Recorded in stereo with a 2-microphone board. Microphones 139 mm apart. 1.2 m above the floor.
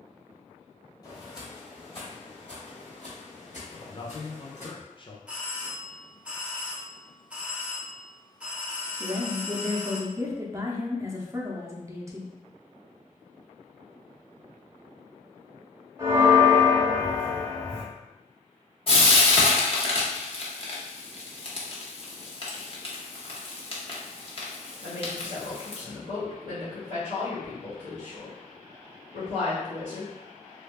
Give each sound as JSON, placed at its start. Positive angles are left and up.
{"t": 1.0, "sound": "footsteps", "side_deg": 30, "distance_m": 1.4}
{"t": 3.7, "sound": "a man speaking", "side_deg": 35, "distance_m": 0.5}
{"t": 5.3, "sound": "a doorbell", "side_deg": -10, "distance_m": 0.6}
{"t": 9.0, "sound": "a woman speaking", "side_deg": -20, "distance_m": 0.5}
{"t": 16.0, "sound": "a bell", "side_deg": -20, "distance_m": 1.1}
{"t": 18.9, "sound": "frying", "side_deg": 40, "distance_m": 0.9}
{"t": 24.8, "sound": "a woman speaking", "side_deg": 65, "distance_m": 1.8}